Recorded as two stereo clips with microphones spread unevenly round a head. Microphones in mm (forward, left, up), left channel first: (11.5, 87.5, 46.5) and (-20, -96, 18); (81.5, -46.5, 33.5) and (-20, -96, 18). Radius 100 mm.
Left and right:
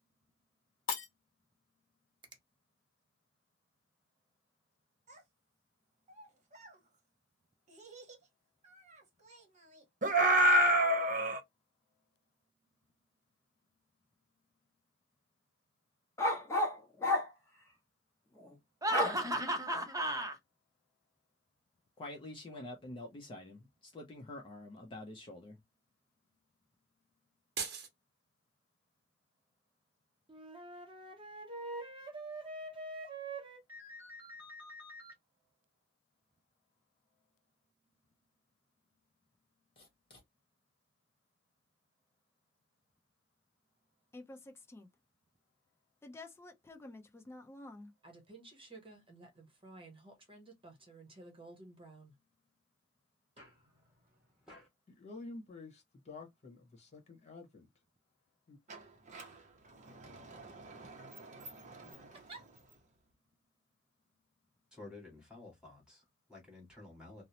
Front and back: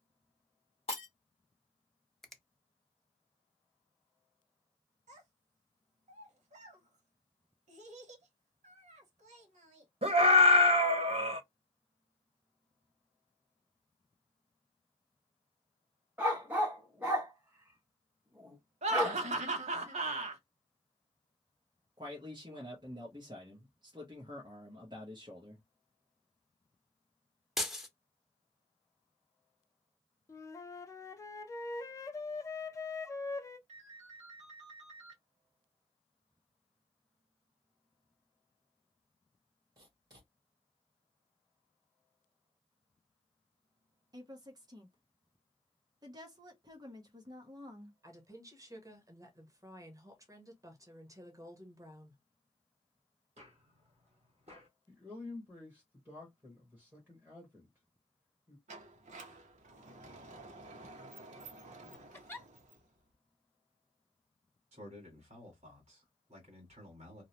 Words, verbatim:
Quietly, she went up and knelt beside him, slipping her arm about his shoulder. April sixteenth. The desolate pilgrimage was not long. Add a pinch of sugar and let them fry in hot rendered butter until a golden brown. The early embraced the doctrine of the Second Advent. Sorted in foul thoughts, like an internal mallet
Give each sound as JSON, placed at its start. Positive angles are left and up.
{"t": 0.9, "sound": "breaking glass", "azimuth_deg": 75, "distance_m": 0.7}
{"t": 2.2, "sound": "a finger snap", "azimuth_deg": -70, "distance_m": 0.7}
{"t": 5.1, "sound": "a child speaking", "azimuth_deg": -155, "distance_m": 1.1}
{"t": 10.0, "sound": "a scream", "azimuth_deg": -140, "distance_m": 0.9}
{"t": 16.2, "sound": "a dog barking", "azimuth_deg": 125, "distance_m": 0.5}
{"t": 18.8, "sound": "laughter", "azimuth_deg": -170, "distance_m": 0.7}
{"t": 22.0, "sound": "a man speaking", "azimuth_deg": 145, "distance_m": 0.5}
{"t": 27.6, "sound": "breaking glass", "azimuth_deg": -65, "distance_m": 0.6}
{"t": 30.3, "sound": "a flute", "azimuth_deg": -35, "distance_m": 0.5}
{"t": 33.7, "sound": "a ringtone", "azimuth_deg": 180, "distance_m": 1.6}
{"t": 39.8, "sound": "writing", "azimuth_deg": 145, "distance_m": 1.3}
{"t": 44.1, "sound": "a woman speaking", "azimuth_deg": 160, "distance_m": 0.6}
{"t": 48.0, "sound": "a woman speaking", "azimuth_deg": -130, "distance_m": 0.9}
{"t": 53.4, "sound": "footsteps", "azimuth_deg": -160, "distance_m": 1.9}
{"t": 54.9, "sound": "a man speaking", "azimuth_deg": 135, "distance_m": 1.1}
{"t": 58.7, "sound": "a sliding door", "azimuth_deg": -155, "distance_m": 0.6}
{"t": 62.1, "sound": "a giggle", "azimuth_deg": -45, "distance_m": 0.9}
{"t": 64.7, "sound": "a man speaking", "azimuth_deg": 175, "distance_m": 1.6}